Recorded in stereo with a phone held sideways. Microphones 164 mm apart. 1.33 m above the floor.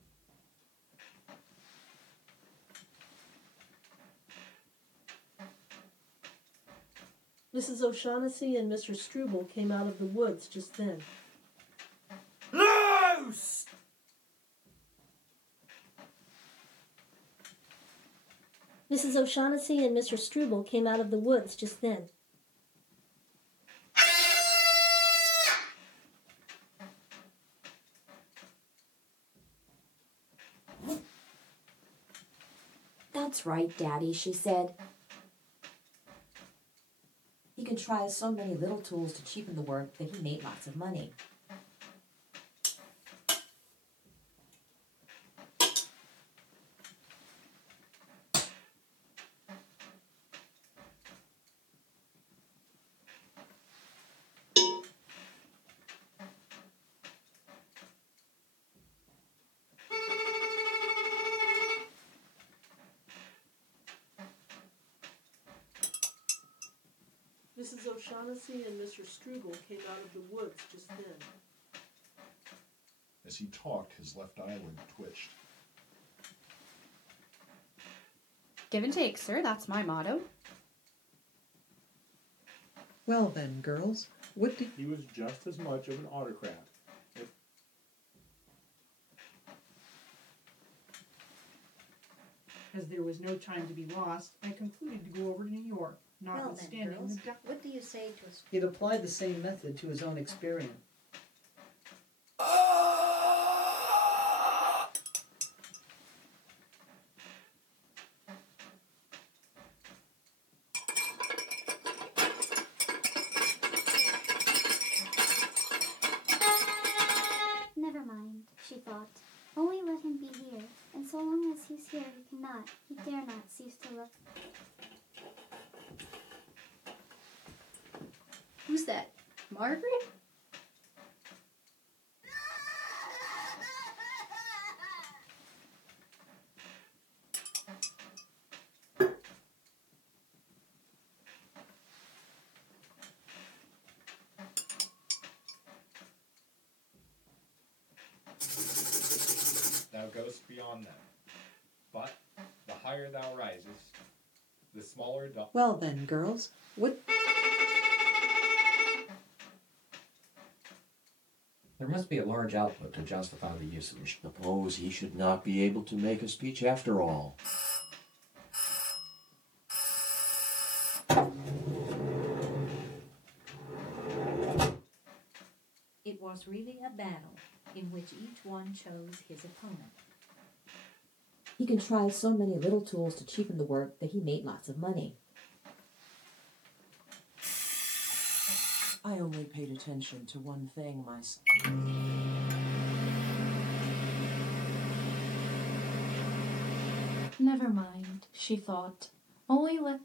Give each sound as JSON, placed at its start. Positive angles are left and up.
{"t": 7.5, "sound": "a woman speaking", "side_deg": 30, "distance_m": 1.0}
{"t": 12.5, "sound": "a shout", "side_deg": -10, "distance_m": 0.9}
{"t": 18.9, "sound": "a woman speaking", "side_deg": 40, "distance_m": 0.5}
{"t": 24.0, "sound": "a scream", "side_deg": 70, "distance_m": 1.1}
{"t": 30.7, "sound": "a zipper", "side_deg": 35, "distance_m": 0.7}
{"t": 33.1, "sound": "a woman speaking", "side_deg": -5, "distance_m": 0.6}
{"t": 37.6, "sound": "a woman speaking", "side_deg": -15, "distance_m": 1.1}
{"t": 42.6, "sound": "a crack", "side_deg": 35, "distance_m": 1.0}
{"t": 48.3, "sound": "a clap", "side_deg": -25, "distance_m": 1.1}
{"t": 54.6, "sound": "a cowbell", "side_deg": -40, "distance_m": 1.0}
{"t": 59.9, "sound": "a violin", "side_deg": 25, "distance_m": 1.0}
{"t": 65.8, "sound": "dishes clattering", "side_deg": -50, "distance_m": 1.0}
{"t": 67.6, "sound": "a woman speaking", "side_deg": -65, "distance_m": 0.8}
{"t": 73.2, "sound": "a man speaking", "side_deg": -60, "distance_m": 1.2}
{"t": 78.7, "sound": "a woman speaking", "side_deg": 20, "distance_m": 0.5}
{"t": 83.1, "sound": "a woman speaking", "side_deg": 70, "distance_m": 0.5}
{"t": 84.8, "sound": "a man speaking", "side_deg": 25, "distance_m": 0.9}
{"t": 92.7, "sound": "a woman speaking", "side_deg": -55, "distance_m": 1.1}
{"t": 96.3, "sound": "a woman speaking", "side_deg": -60, "distance_m": 0.9}
{"t": 98.5, "sound": "a man speaking", "side_deg": 75, "distance_m": 1.0}
{"t": 102.4, "sound": "breathing", "side_deg": -45, "distance_m": 0.6}
{"t": 105.0, "sound": "dishes clattering", "side_deg": -50, "distance_m": 0.7}
{"t": 110.7, "sound": "cutlery clinking", "side_deg": -30, "distance_m": 0.6}
{"t": 116.4, "sound": "a violin", "side_deg": -10, "distance_m": 0.5}
{"t": 117.8, "sound": "a woman speaking", "side_deg": -5, "distance_m": 0.6}
{"t": 124.2, "sound": "a squeak", "side_deg": -20, "distance_m": 0.9}
{"t": 128.7, "sound": "a woman speaking", "side_deg": -20, "distance_m": 0.8}
{"t": 132.2, "sound": "crying", "side_deg": 20, "distance_m": 1.0}
{"t": 137.3, "sound": "dishes clattering", "side_deg": 55, "distance_m": 1.3}
{"t": 139.0, "sound": "tapping", "side_deg": -30, "distance_m": 1.2}
{"t": 144.6, "sound": "dishes clattering", "side_deg": -40, "distance_m": 0.7}
{"t": 148.4, "sound": "writing", "side_deg": 25, "distance_m": 1.0}
{"t": 149.9, "sound": "a man speaking", "side_deg": 55, "distance_m": 1.3}
{"t": 155.5, "sound": "a woman speaking", "side_deg": -35, "distance_m": 0.6}
{"t": 157.1, "sound": "a violin", "side_deg": -5, "distance_m": 0.6}
{"t": 161.8, "sound": "a man speaking", "side_deg": -55, "distance_m": 1.1}
{"t": 164.2, "sound": "a man speaking", "side_deg": -65, "distance_m": 1.1}
{"t": 167.4, "sound": "a doorbell", "side_deg": 60, "distance_m": 0.8}
{"t": 171.1, "sound": "a sliding door", "side_deg": -40, "distance_m": 1.1}
{"t": 176.1, "sound": "a woman speaking", "side_deg": 55, "distance_m": 0.8}
{"t": 181.6, "sound": "a woman speaking", "side_deg": 30, "distance_m": 0.5}
{"t": 187.4, "sound": "an alarm clock", "side_deg": 40, "distance_m": 1.3}
{"t": 189.0, "sound": "a woman speaking", "side_deg": -30, "distance_m": 0.6}
{"t": 191.5, "sound": "a microwave", "side_deg": 55, "distance_m": 0.5}
{"t": 197.4, "sound": "a woman speaking", "side_deg": 30, "distance_m": 0.6}